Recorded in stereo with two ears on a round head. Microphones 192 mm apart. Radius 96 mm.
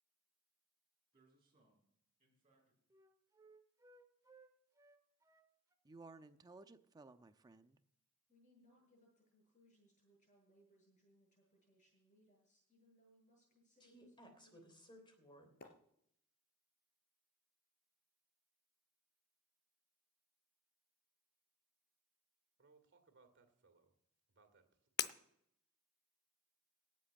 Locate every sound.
1.1 s a man speaking: 20° right (ahead or behind), 7 m; by 2.8 s 25° right (ahead or behind), 8 m
2.9 s a flute: 15° right (ahead or behind), 1.3 m
5.8 s a woman speaking: 20° right (ahead or behind), 0.7 m
8.3 s a woman speaking: 35° left (ahead or behind), 9 m
13.8 s a woman speaking: 25° left (ahead or behind), 3 m
15.6 s a splash: 50° left (ahead or behind), 2.5 m
22.6 s a man speaking: 55° right (ahead or behind), 2.5 m
25.0 s breaking glass: 50° left (ahead or behind), 0.6 m